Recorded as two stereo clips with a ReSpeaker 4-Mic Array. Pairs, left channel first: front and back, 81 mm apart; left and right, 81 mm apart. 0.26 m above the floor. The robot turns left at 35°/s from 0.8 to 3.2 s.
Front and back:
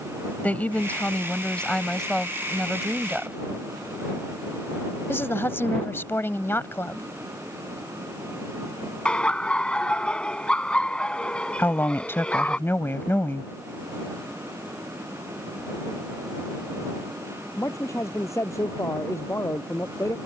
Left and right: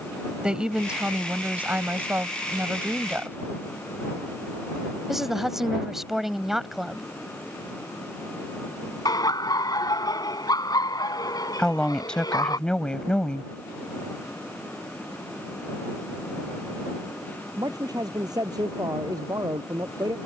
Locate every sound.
0.4 s a woman speaking: 25° right; by 3.4 s 110° right
5.1 s a woman speaking: 5° right
9.1 s laughter: 75° left
11.6 s a woman speaking: 20° left
17.6 s a man speaking: 50° right